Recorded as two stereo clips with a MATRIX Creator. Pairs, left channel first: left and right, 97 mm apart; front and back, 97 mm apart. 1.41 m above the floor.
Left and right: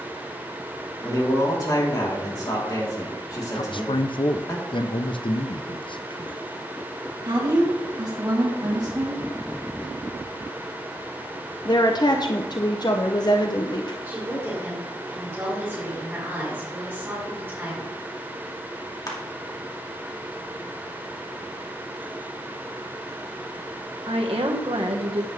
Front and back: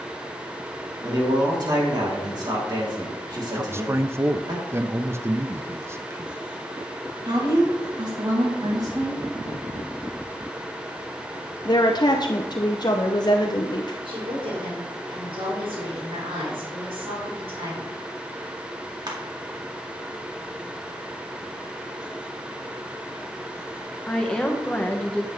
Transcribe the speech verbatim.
They were all tired out and had stopped dancing. She said to Al him, sprang forward, then almost immediately said, "Have you?" asked the woman earnestly. Their attachment to each other was evidently true. She looked at him, and dull misery in her eyes were a softened title. I am glad you did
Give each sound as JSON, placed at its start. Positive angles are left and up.
{"t": 1.0, "sound": "a man speaking", "azimuth_deg": 135, "distance_m": 3.5}
{"t": 3.5, "sound": "a man speaking", "azimuth_deg": 115, "distance_m": 0.6}
{"t": 7.2, "sound": "a woman speaking", "azimuth_deg": -135, "distance_m": 3.0}
{"t": 11.7, "sound": "a woman speaking", "azimuth_deg": 45, "distance_m": 0.7}
{"t": 14.1, "sound": "a woman speaking", "azimuth_deg": -160, "distance_m": 5.5}
{"t": 19.1, "sound": "crushing", "azimuth_deg": 135, "distance_m": 2.0}
{"t": 24.1, "sound": "a woman speaking", "azimuth_deg": -80, "distance_m": 1.5}